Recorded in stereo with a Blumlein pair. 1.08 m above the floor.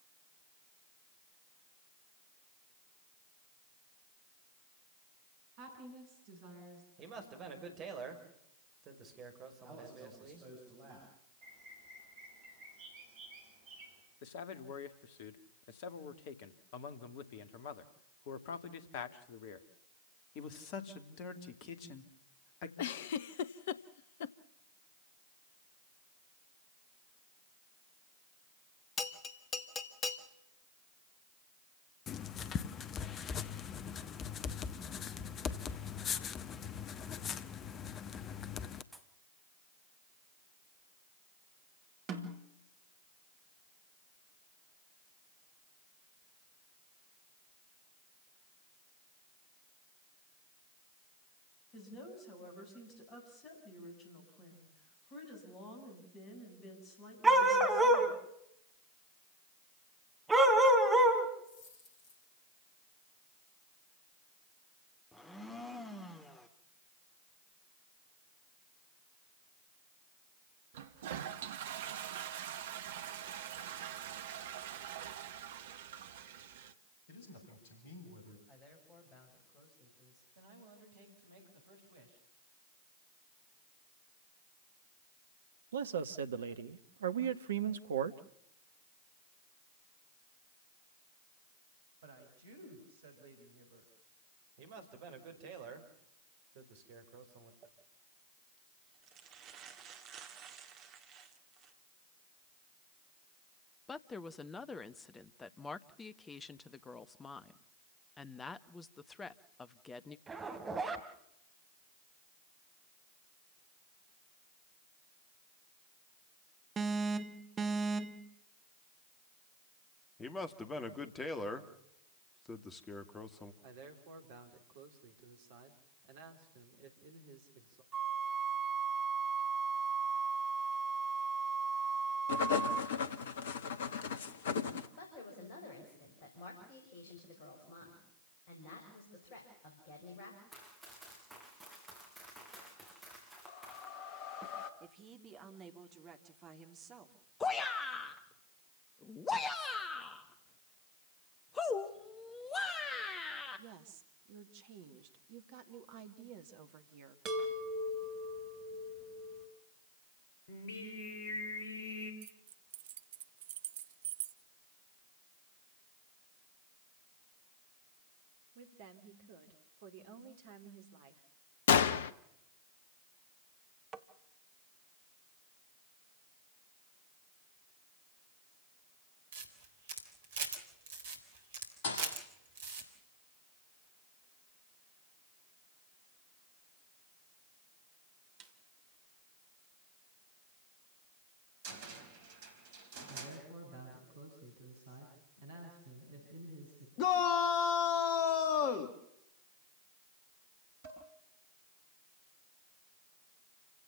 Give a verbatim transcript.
Happiness desires... He must have been a good tailor, said the Scarecrow somewhat enviously. The savage warriors pursued, and several were taken, among them Lippy and her mother, who were promptly dispatched to the rear. It was such a dirty kitchen. I... His nose, however, seems to upset the original plan, for it is long and thin and bends slightly. It is nothing to me whether... I therefore bound it closely to his... Then I will undertake to make the first wish. Bless us, said the lady. Are we at Freeman's Court? But I choose, said Lady Nibber. He must have been a good tailor, said the Scarecrow somewhat. But there was another incident that marked the occasion to the girl's mind, and that was the threat of Gedney. He must have been a good tailor, said the Scarecrow somewhat. I therefore bound it closely to his side and asked him if in his exhaustion. But there was another incident that marked the occasion to the girl's mind, and that was the threat of Gedney Rabbit. If he be unable to rectify himself. Hoo-yah! Woo-yah! Hoo-wah! Yes, you're changed. You've got new ideas over here. With them he could, for the only time in his life. To his side and asked him if in his goal.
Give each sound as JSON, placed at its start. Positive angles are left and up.
{"t": 5.6, "sound": "a woman speaking", "azimuth_deg": -40, "distance_m": 9.5}
{"t": 7.0, "sound": "a man speaking", "azimuth_deg": -30, "distance_m": 6.0}
{"t": 9.6, "sound": "a man speaking", "azimuth_deg": -25, "distance_m": 9.0}
{"t": 11.4, "sound": "a bird", "azimuth_deg": -45, "distance_m": 7.5}
{"t": 14.2, "sound": "a man speaking", "azimuth_deg": 50, "distance_m": 1.9}
{"t": 20.4, "sound": "a man speaking", "azimuth_deg": 45, "distance_m": 3.0}
{"t": 22.8, "sound": "a giggle", "azimuth_deg": 60, "distance_m": 0.8}
{"t": 29.0, "sound": "a bell", "azimuth_deg": 20, "distance_m": 2.0}
{"t": 32.1, "sound": "writing", "azimuth_deg": 25, "distance_m": 1.1}
{"t": 38.9, "sound": "a pop", "azimuth_deg": 0, "distance_m": 2.0}
{"t": 42.1, "sound": "a snare drum", "azimuth_deg": -35, "distance_m": 3.0}
{"t": 51.7, "sound": "a woman speaking", "azimuth_deg": 30, "distance_m": 8.0}
{"t": 57.2, "sound": "a dog barking", "azimuth_deg": -10, "distance_m": 3.5}
{"t": 61.4, "sound": "a dropped coin", "azimuth_deg": 40, "distance_m": 10.0}
{"t": 65.1, "sound": "a blender", "azimuth_deg": 5, "distance_m": 2.0}
{"t": 70.7, "sound": "a toilet flushing", "azimuth_deg": -55, "distance_m": 1.2}
{"t": 77.1, "sound": "a man speaking", "azimuth_deg": 55, "distance_m": 8.0}
{"t": 78.5, "sound": "a man speaking", "azimuth_deg": 25, "distance_m": 7.5}
{"t": 80.3, "sound": "a man speaking", "azimuth_deg": -60, "distance_m": 7.5}
{"t": 85.7, "sound": "a man speaking", "azimuth_deg": -65, "distance_m": 1.2}
{"t": 92.0, "sound": "a woman speaking", "azimuth_deg": -60, "distance_m": 6.0}
{"t": 94.6, "sound": "a man speaking", "azimuth_deg": -50, "distance_m": 4.5}
{"t": 97.6, "sound": "crumpling", "azimuth_deg": -35, "distance_m": 2.5}
{"t": 103.9, "sound": "a woman speaking", "azimuth_deg": 15, "distance_m": 1.1}
{"t": 110.3, "sound": "a zipper", "azimuth_deg": -15, "distance_m": 2.5}
{"t": 116.8, "sound": "an alarm", "azimuth_deg": -20, "distance_m": 1.2}
{"t": 120.2, "sound": "a man speaking", "azimuth_deg": 15, "distance_m": 2.0}
{"t": 123.6, "sound": "a man speaking", "azimuth_deg": -50, "distance_m": 4.0}
{"t": 127.9, "sound": "a flute", "azimuth_deg": -25, "distance_m": 1.3}
{"t": 132.3, "sound": "writing", "azimuth_deg": 60, "distance_m": 1.5}
{"t": 135.0, "sound": "a woman speaking", "azimuth_deg": 50, "distance_m": 6.0}
{"t": 140.5, "sound": "running footsteps", "azimuth_deg": 0, "distance_m": 8.0}
{"t": 143.5, "sound": "a whoosh", "azimuth_deg": 40, "distance_m": 2.5}
{"t": 144.8, "sound": "a woman speaking", "azimuth_deg": -25, "distance_m": 3.0}
{"t": 147.4, "sound": "a shout", "azimuth_deg": 20, "distance_m": 1.3}
{"t": 153.6, "sound": "a woman speaking", "azimuth_deg": -50, "distance_m": 2.0}
{"t": 157.2, "sound": "a chime", "azimuth_deg": -35, "distance_m": 5.0}
{"t": 160.5, "sound": "singing", "azimuth_deg": 55, "distance_m": 4.5}
{"t": 162.2, "sound": "keys jangling", "azimuth_deg": -55, "distance_m": 0.6}
{"t": 168.6, "sound": "a woman speaking", "azimuth_deg": -55, "distance_m": 3.0}
{"t": 171.7, "sound": "a gunshot", "azimuth_deg": 60, "distance_m": 0.9}
{"t": 173.9, "sound": "tapping", "azimuth_deg": -20, "distance_m": 1.6}
{"t": 179.3, "sound": "a camera shutter", "azimuth_deg": -60, "distance_m": 4.0}
{"t": 181.8, "sound": "a thud", "azimuth_deg": 55, "distance_m": 7.5}
{"t": 188.4, "sound": "a snare drum", "azimuth_deg": -35, "distance_m": 2.5}
{"t": 191.6, "sound": "a cupboard door", "azimuth_deg": -55, "distance_m": 4.0}
{"t": 193.1, "sound": "a man speaking", "azimuth_deg": -60, "distance_m": 8.0}
{"t": 197.0, "sound": "a shout", "azimuth_deg": 40, "distance_m": 1.9}
{"t": 200.8, "sound": "dishes clattering", "azimuth_deg": -60, "distance_m": 9.0}